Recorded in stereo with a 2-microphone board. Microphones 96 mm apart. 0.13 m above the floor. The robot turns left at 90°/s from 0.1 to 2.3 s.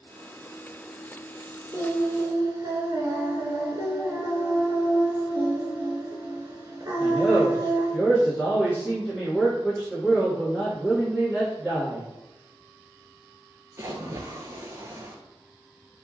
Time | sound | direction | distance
1.7 | singing | 40° right | 0.6 m
7.0 | a man speaking | centre (ahead or behind) | 1.8 m
13.8 | a splash | 35° right (ahead or behind) | 0.5 m